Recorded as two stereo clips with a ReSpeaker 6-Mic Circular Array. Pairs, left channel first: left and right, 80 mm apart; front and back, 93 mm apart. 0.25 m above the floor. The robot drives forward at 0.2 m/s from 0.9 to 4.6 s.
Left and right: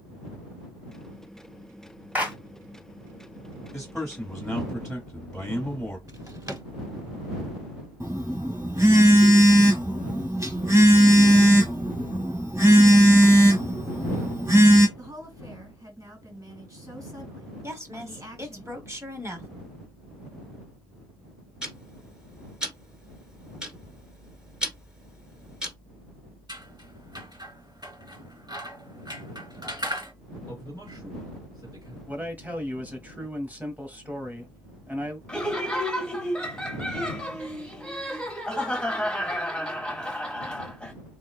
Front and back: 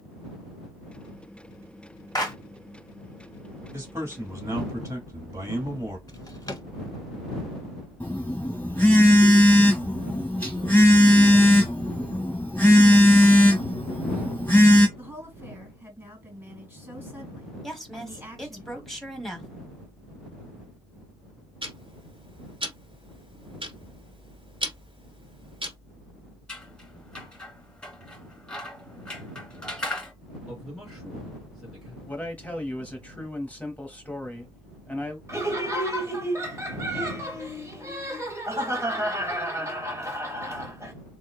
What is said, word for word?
This person was now protected by immemorial. The whole affair had now been managed so suddenly. Yes, miss. It's broke sure enough. Of the mushroom, said the cat. What I tell you is a true and simple story, and I...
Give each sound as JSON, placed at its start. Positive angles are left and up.
{"t": 2.1, "sound": "a clap", "azimuth_deg": -30, "distance_m": 1.5}
{"t": 3.7, "sound": "a man speaking", "azimuth_deg": 170, "distance_m": 1.5}
{"t": 6.1, "sound": "a drawer", "azimuth_deg": -50, "distance_m": 0.8}
{"t": 8.0, "sound": "a phone buzzing", "azimuth_deg": -65, "distance_m": 1.5}
{"t": 15.0, "sound": "a woman speaking", "azimuth_deg": -115, "distance_m": 2.5}
{"t": 17.6, "sound": "a woman speaking", "azimuth_deg": -85, "distance_m": 1.2}
{"t": 21.6, "sound": "ticking", "azimuth_deg": -170, "distance_m": 1.4}
{"t": 26.5, "sound": "scissors", "azimuth_deg": -80, "distance_m": 1.9}
{"t": 30.5, "sound": "a man speaking", "azimuth_deg": -100, "distance_m": 2.0}
{"t": 32.1, "sound": "a man speaking", "azimuth_deg": -50, "distance_m": 1.0}
{"t": 35.3, "sound": "laughter", "azimuth_deg": 160, "distance_m": 1.3}